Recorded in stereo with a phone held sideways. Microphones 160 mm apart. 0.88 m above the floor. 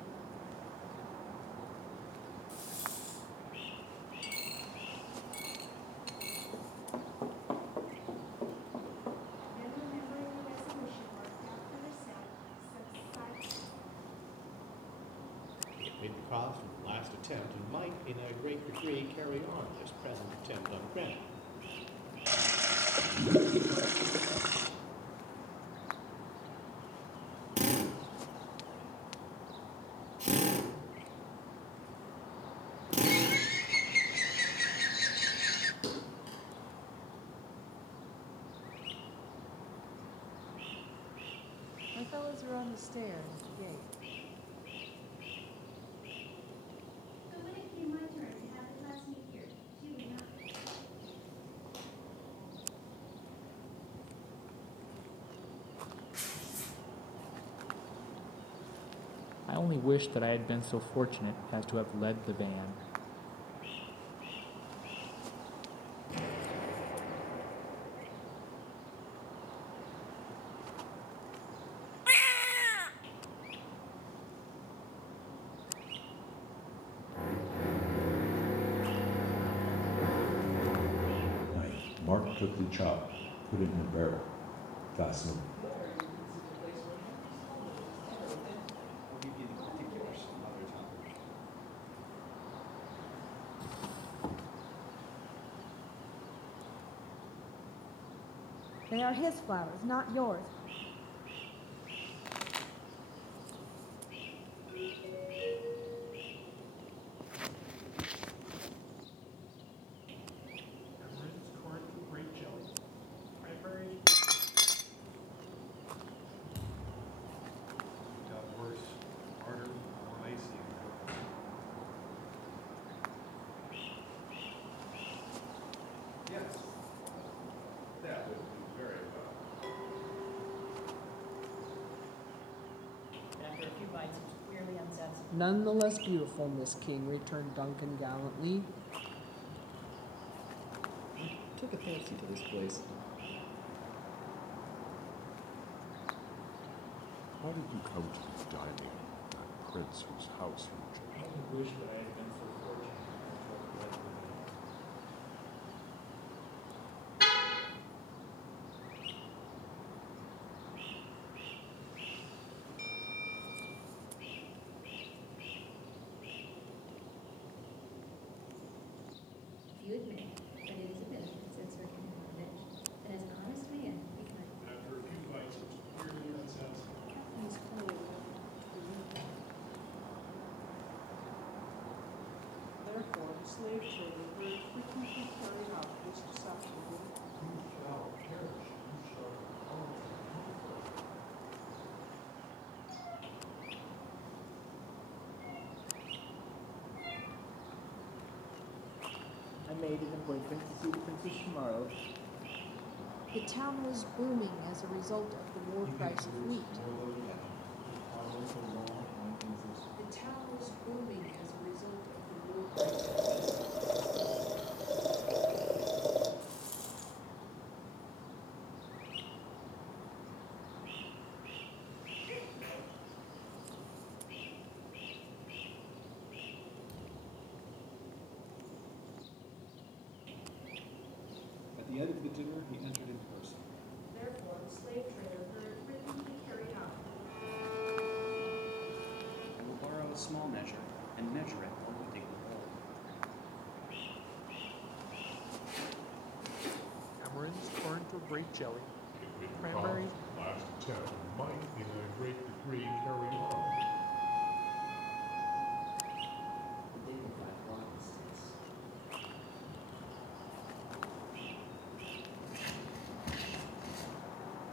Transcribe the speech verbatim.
Cross from the last attempt and might, in a great degree, carry on this present attempt on ground. My fellows are on the stair at the gate. I only wish that I had been so fortunate as to have led the van. Mark took the chop, put it in a barrel, fastened it. They are his flowers, not yours. None the less beautiful, Miss King, returned Duncan gallantly. I took a fancy to this place. How did you come to be dining at that prince whose house you chose? I wish that I had been so fortunate. You admit that it is a business at certain advantage, and as an honest man, we can. After a few bites, it was clearly unsatisfying. He's cold. Therefore, the slave trader very frequently carried out this deception. You shall perish. You shall always be. I made an appointment to see the princess tomorrow. The town was booming as a result of the war price of wheat. The town was booming as a result of the war price of wheat. At the end of the dinner, he entered in person. Therefore, the slave trader very frequently carried out. I will borrow a small measure and measure it while we dig the hole. Cameron's current or grape jelly. Cranberries. Last attempt might, in a great degree, carry on.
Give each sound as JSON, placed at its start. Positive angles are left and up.
{"t": 2.5, "sound": "a rattle", "side_deg": 45, "distance_m": 9.5}
{"t": 4.2, "sound": "a dropped coin", "side_deg": 65, "distance_m": 1.4}
{"t": 6.5, "sound": "running footsteps", "side_deg": 40, "distance_m": 2.0}
{"t": 9.4, "sound": "a woman speaking", "side_deg": 5, "distance_m": 7.0}
{"t": 13.4, "sound": "scissors", "side_deg": 35, "distance_m": 5.5}
{"t": 15.8, "sound": "a man speaking", "side_deg": -45, "distance_m": 2.5}
{"t": 22.3, "sound": "a toilet flushing", "side_deg": -15, "distance_m": 0.8}
{"t": 27.6, "sound": "a drill", "side_deg": -50, "distance_m": 1.9}
{"t": 33.0, "sound": "a bird", "side_deg": 75, "distance_m": 0.6}
{"t": 35.8, "sound": "a thud", "side_deg": 50, "distance_m": 5.0}
{"t": 42.0, "sound": "a woman speaking", "side_deg": -25, "distance_m": 1.2}
{"t": 47.3, "sound": "a woman speaking", "side_deg": 65, "distance_m": 9.0}
{"t": 50.5, "sound": "a crack", "side_deg": 45, "distance_m": 10.0}
{"t": 56.1, "sound": "tearing paper", "side_deg": 0, "distance_m": 4.5}
{"t": 59.5, "sound": "a man speaking", "side_deg": 30, "distance_m": 0.6}
{"t": 66.1, "sound": "an explosion", "side_deg": 55, "distance_m": 1.8}
{"t": 72.1, "sound": "a baby crying", "side_deg": 15, "distance_m": 0.7}
{"t": 77.1, "sound": "a drill", "side_deg": 45, "distance_m": 5.5}
{"t": 81.5, "sound": "a man speaking", "side_deg": 45, "distance_m": 1.5}
{"t": 85.5, "sound": "a woman speaking", "side_deg": 50, "distance_m": 10.0}
{"t": 89.1, "sound": "a man speaking", "side_deg": -50, "distance_m": 5.0}
{"t": 93.6, "sound": "a drawer", "side_deg": 30, "distance_m": 1.0}
{"t": 98.9, "sound": "a woman speaking", "side_deg": 25, "distance_m": 0.6}
{"t": 102.2, "sound": "a pop", "side_deg": 5, "distance_m": 1.0}
{"t": 104.7, "sound": "a doorbell", "side_deg": 45, "distance_m": 7.5}
{"t": 107.2, "sound": "scissors", "side_deg": -5, "distance_m": 0.5}
{"t": 111.0, "sound": "a man speaking", "side_deg": 15, "distance_m": 6.0}
{"t": 114.1, "sound": "breaking glass", "side_deg": 25, "distance_m": 0.5}
{"t": 116.5, "sound": "a thud", "side_deg": 70, "distance_m": 3.0}
{"t": 118.1, "sound": "a man speaking", "side_deg": 10, "distance_m": 3.5}
{"t": 121.1, "sound": "a gunshot", "side_deg": 10, "distance_m": 1.9}
{"t": 126.2, "sound": "a man speaking", "side_deg": 70, "distance_m": 9.5}
{"t": 129.6, "sound": "a clink", "side_deg": -5, "distance_m": 3.0}
{"t": 133.4, "sound": "a man speaking", "side_deg": 10, "distance_m": 3.5}
{"t": 135.3, "sound": "a woman speaking", "side_deg": -30, "distance_m": 0.8}
{"t": 141.2, "sound": "a man speaking", "side_deg": -50, "distance_m": 1.2}
{"t": 147.4, "sound": "a man speaking", "side_deg": 25, "distance_m": 0.7}
{"t": 151.1, "sound": "a man speaking", "side_deg": 35, "distance_m": 4.5}
{"t": 157.2, "sound": "a car horn", "side_deg": 75, "distance_m": 5.5}
{"t": 162.8, "sound": "a bell", "side_deg": 55, "distance_m": 1.3}
{"t": 169.7, "sound": "a woman speaking", "side_deg": -55, "distance_m": 3.5}
{"t": 174.6, "sound": "a man speaking", "side_deg": 85, "distance_m": 5.5}
{"t": 177.0, "sound": "a woman speaking", "side_deg": -60, "distance_m": 2.5}
{"t": 179.1, "sound": "a microwave", "side_deg": -60, "distance_m": 2.5}
{"t": 182.8, "sound": "a woman speaking", "side_deg": -35, "distance_m": 1.7}
{"t": 187.4, "sound": "a man speaking", "side_deg": 45, "distance_m": 10.0}
{"t": 192.9, "sound": "a cat meowing", "side_deg": 70, "distance_m": 3.5}
{"t": 199.7, "sound": "a man speaking", "side_deg": 10, "distance_m": 1.1}
{"t": 203.3, "sound": "a woman speaking", "side_deg": -25, "distance_m": 1.2}
{"t": 205.8, "sound": "a man speaking", "side_deg": 40, "distance_m": 4.0}
{"t": 210.0, "sound": "a woman speaking", "side_deg": 85, "distance_m": 2.5}
{"t": 212.8, "sound": "boiling", "side_deg": 0, "distance_m": 1.6}
{"t": 216.4, "sound": "a rattle", "side_deg": 5, "distance_m": 1.8}
{"t": 222.3, "sound": "a sneeze", "side_deg": 80, "distance_m": 4.0}
{"t": 226.9, "sound": "a thud", "side_deg": -70, "distance_m": 3.5}
{"t": 231.8, "sound": "a man speaking", "side_deg": -45, "distance_m": 1.4}
{"t": 234.1, "sound": "a woman speaking", "side_deg": 60, "distance_m": 7.5}
{"t": 237.2, "sound": "a violin", "side_deg": -15, "distance_m": 9.0}
{"t": 239.6, "sound": "a man speaking", "side_deg": 75, "distance_m": 1.6}
{"t": 245.7, "sound": "chopping", "side_deg": 85, "distance_m": 9.5}
{"t": 247.2, "sound": "a man speaking", "side_deg": 20, "distance_m": 0.6}
{"t": 249.1, "sound": "a man speaking", "side_deg": 45, "distance_m": 3.0}
{"t": 252.8, "sound": "a flute", "side_deg": 0, "distance_m": 2.5}
{"t": 256.9, "sound": "a man speaking", "side_deg": 35, "distance_m": 4.5}
{"t": 262.4, "sound": "scissors", "side_deg": 80, "distance_m": 2.5}